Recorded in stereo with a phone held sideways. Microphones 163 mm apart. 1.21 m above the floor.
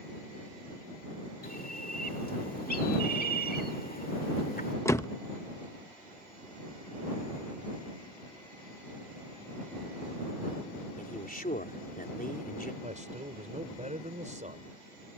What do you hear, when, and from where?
1.4 s a bird: 65° left (ahead or behind)
4.8 s a door slam: 20° left (ahead or behind)
11.0 s a man speaking: 60° left (ahead or behind)
12.8 s a man speaking: 50° right (ahead or behind)